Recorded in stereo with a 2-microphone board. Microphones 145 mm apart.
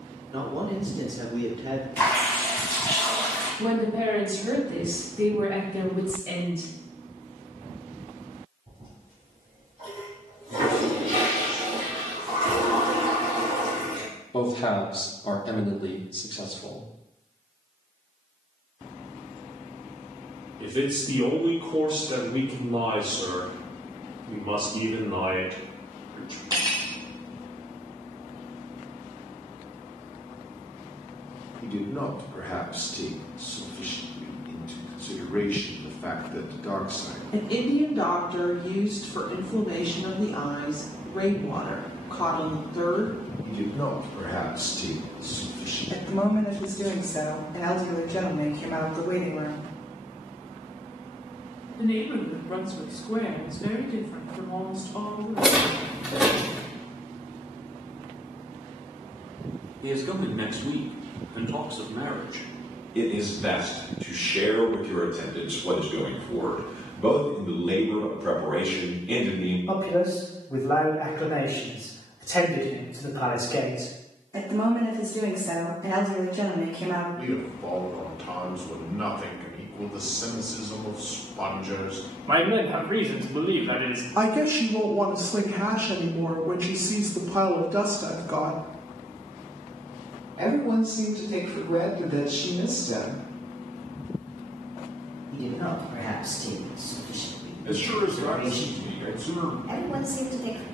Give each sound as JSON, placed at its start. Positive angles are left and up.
{"t": 0.3, "sound": "a man speaking", "side_deg": -35, "distance_m": 1.3}
{"t": 2.0, "sound": "dripping", "side_deg": 10, "distance_m": 1.8}
{"t": 3.6, "sound": "a woman speaking", "side_deg": -15, "distance_m": 2.0}
{"t": 8.7, "sound": "a toilet flushing", "side_deg": -40, "distance_m": 2.5}
{"t": 14.3, "sound": "a man speaking", "side_deg": 35, "distance_m": 0.7}
{"t": 20.6, "sound": "a man speaking", "side_deg": -35, "distance_m": 1.4}
{"t": 26.5, "sound": "cutlery clinking", "side_deg": -25, "distance_m": 1.3}
{"t": 31.6, "sound": "a man speaking", "side_deg": 10, "distance_m": 0.8}
{"t": 37.3, "sound": "a woman speaking", "side_deg": 35, "distance_m": 1.0}
{"t": 43.4, "sound": "a man speaking", "side_deg": 25, "distance_m": 1.6}
{"t": 45.9, "sound": "a woman speaking", "side_deg": 25, "distance_m": 0.8}
{"t": 51.8, "sound": "a woman speaking", "side_deg": 30, "distance_m": 1.2}
{"t": 55.4, "sound": "a rattle", "side_deg": -5, "distance_m": 1.0}
{"t": 59.8, "sound": "a man speaking", "side_deg": -25, "distance_m": 0.9}
{"t": 63.0, "sound": "a man speaking", "side_deg": -5, "distance_m": 1.6}
{"t": 69.7, "sound": "a man speaking", "side_deg": 20, "distance_m": 1.5}
{"t": 74.3, "sound": "a woman speaking", "side_deg": -25, "distance_m": 1.0}
{"t": 77.2, "sound": "a man speaking", "side_deg": 0, "distance_m": 1.3}
{"t": 82.3, "sound": "a man speaking", "side_deg": -30, "distance_m": 0.7}
{"t": 84.2, "sound": "a woman speaking", "side_deg": -15, "distance_m": 0.8}
{"t": 90.4, "sound": "a woman speaking", "side_deg": -40, "distance_m": 2.5}
{"t": 95.3, "sound": "a man speaking", "side_deg": 20, "distance_m": 1.5}
{"t": 97.7, "sound": "a man speaking", "side_deg": -60, "distance_m": 2.5}
{"t": 99.7, "sound": "a woman speaking", "side_deg": -20, "distance_m": 1.4}